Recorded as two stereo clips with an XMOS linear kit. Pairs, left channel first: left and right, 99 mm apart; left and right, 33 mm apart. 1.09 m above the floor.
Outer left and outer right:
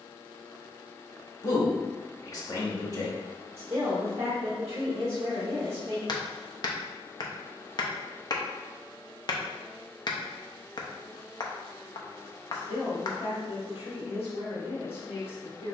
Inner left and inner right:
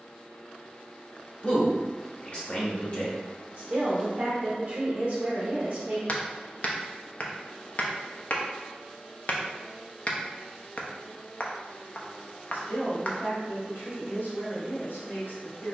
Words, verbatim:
Who? Exclaimed Little Jake. Still, the fact that the tree is where it is makes... Still, the fact that the tree is where it is makes the theory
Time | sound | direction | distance
1.4 | a man speaking | 35° left (ahead or behind) | 1.4 m
3.6 | a woman speaking | 25° right (ahead or behind) | 0.9 m
6.1 | hammering | 45° left (ahead or behind) | 0.6 m
12.5 | a woman speaking | 85° left | 1.9 m